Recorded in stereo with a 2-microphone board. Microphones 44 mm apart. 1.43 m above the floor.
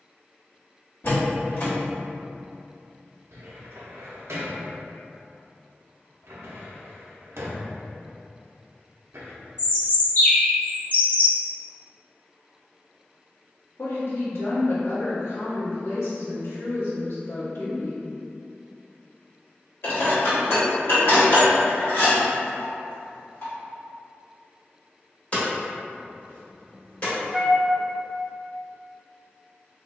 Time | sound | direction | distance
1.0 | a door slam | 55° left (ahead or behind) | 1.5 m
3.3 | a cupboard door | 75° right (ahead or behind) | 0.5 m
9.6 | a bird | 40° left (ahead or behind) | 0.8 m
13.8 | a woman speaking | 75° left (ahead or behind) | 1.1 m
19.8 | dishes clattering | 65° left (ahead or behind) | 1.3 m
25.3 | hammering | 40° left (ahead or behind) | 1.3 m
27.3 | a flute | 10° right (ahead or behind) | 0.6 m